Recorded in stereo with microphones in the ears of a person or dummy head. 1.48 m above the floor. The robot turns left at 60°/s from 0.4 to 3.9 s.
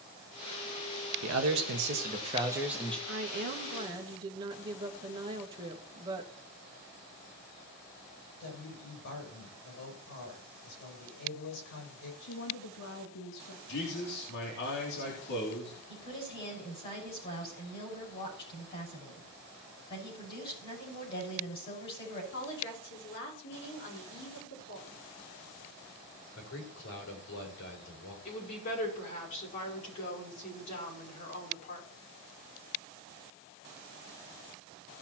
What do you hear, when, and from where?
1.2 s a man speaking: 85° right, 1.3 m; by 3.0 s 170° left, 1.3 m
3.1 s a woman speaking: 100° right, 1.9 m; by 6.3 s 150° right, 1.9 m
8.4 s a woman speaking: 65° left (ahead or behind), 7 m
12.2 s a woman speaking: 75° left (ahead or behind), 1.9 m
13.7 s a man speaking: 60° left (ahead or behind), 3 m
15.9 s a woman speaking: 30° left (ahead or behind), 6 m
22.3 s a woman speaking: 60° left (ahead or behind), 5.5 m
26.4 s a man speaking: 70° left (ahead or behind), 4 m
28.2 s a woman speaking: 40° left (ahead or behind), 5 m